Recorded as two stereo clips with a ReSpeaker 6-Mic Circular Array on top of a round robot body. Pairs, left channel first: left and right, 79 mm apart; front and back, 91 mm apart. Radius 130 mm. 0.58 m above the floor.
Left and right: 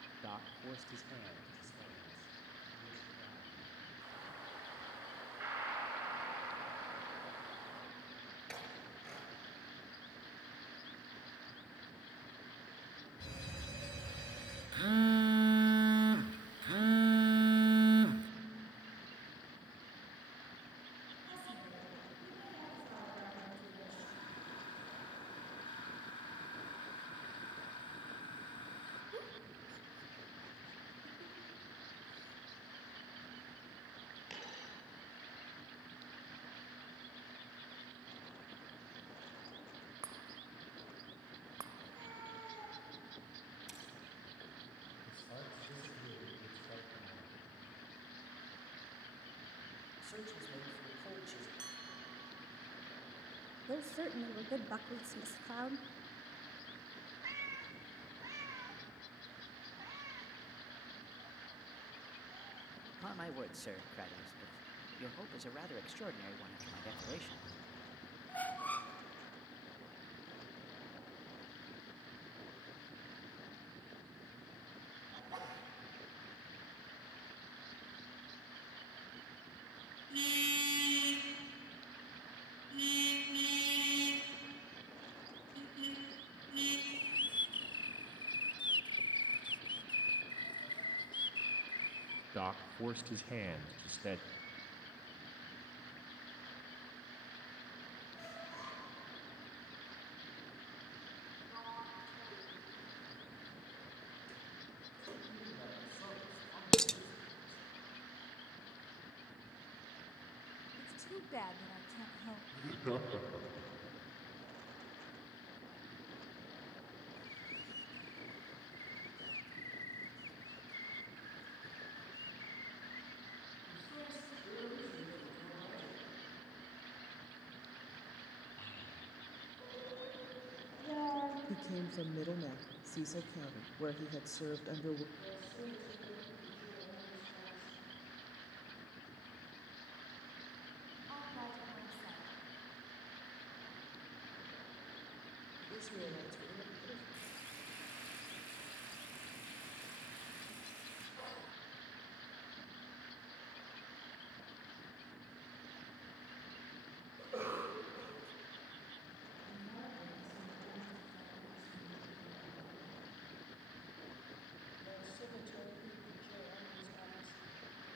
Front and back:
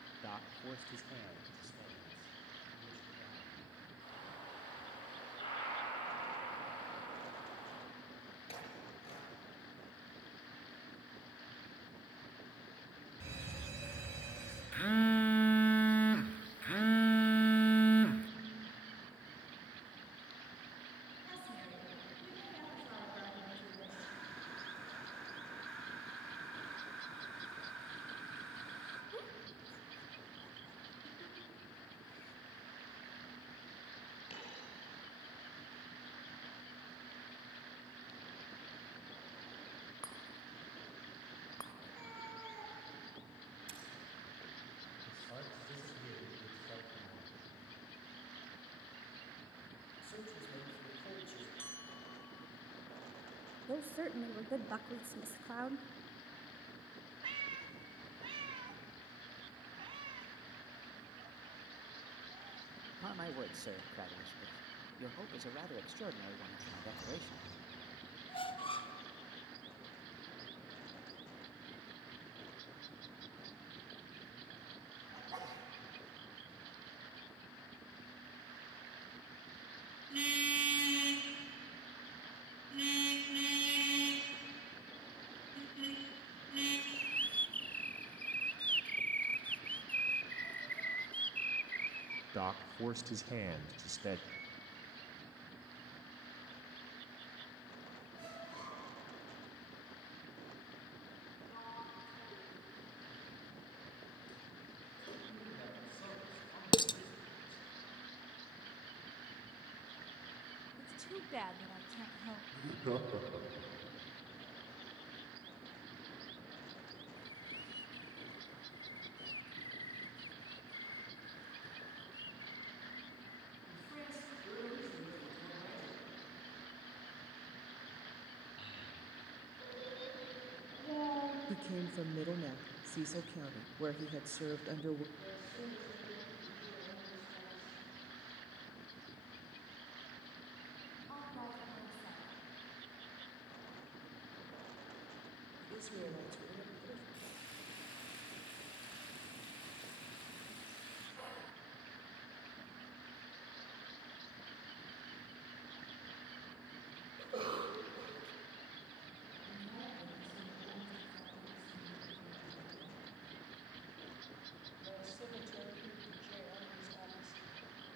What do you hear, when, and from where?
0.2 s a man speaking: 50° right, 0.9 m; by 3.6 s 150° right, 4 m
4.0 s an explosion: 30° right, 6.5 m
8.5 s a clink: 5° left, 6.5 m
13.2 s a fire alarm: 120° left, 7 m
14.7 s a phone buzzing: 75° right, 0.7 m
21.2 s a woman speaking: 100° right, 8.5 m
23.9 s breathing: 85° left, 3 m
29.1 s a giggle: 65° right, 0.9 m
34.3 s a dropped coin: straight ahead, 6 m
40.0 s a chime: 50° right, 1.7 m
41.8 s a cat meowing: 105° right, 7 m
43.7 s scissors: straight behind, 6 m
45.1 s a man speaking: 80° left, 3.5 m
50.0 s a man speaking: straight ahead, 4.5 m
51.6 s a bell: 65° right, 2.5 m
53.7 s a woman speaking: 120° right, 1.3 m
57.2 s a cat meowing: 150° right, 0.6 m
62.9 s a man speaking: straight behind, 1.0 m
66.6 s a bird: 55° left, 3 m
68.3 s a squeak: 20° left, 1.0 m
75.1 s a sneeze: 130° right, 5.5 m
80.1 s a car horn: 105° right, 4 m
86.9 s a bird: 75° left, 0.8 m
92.3 s a man speaking: 150° right, 0.7 m
94.3 s a microwave: 90° right, 4 m
98.2 s a squeak: 145° left, 9.5 m
101.5 s a sliding door: 30° right, 3.5 m
105.3 s a man speaking: 25° left, 5.5 m
106.7 s dishes clattering: 10° left, 0.5 m
110.8 s a woman speaking: 100° left, 0.9 m
112.5 s laughter: 170° left, 1.5 m
117.2 s a bird: 45° left, 0.7 m
123.7 s a man speaking: 85° left, 6.5 m
128.6 s a child speaking: 30° left, 4 m
131.5 s a woman speaking: 120° left, 0.8 m
135.2 s a woman speaking: 75° left, 9.5 m
141.1 s a woman speaking: 45° right, 5.5 m
145.6 s a woman speaking: 170° left, 3 m
147.1 s frying: 25° right, 9 m
151.2 s whispering: 55° left, 0.9 m
157.2 s a cough: 155° right, 2.5 m
159.5 s a woman speaking: 145° left, 7.5 m
164.8 s a woman speaking: 95° left, 4.5 m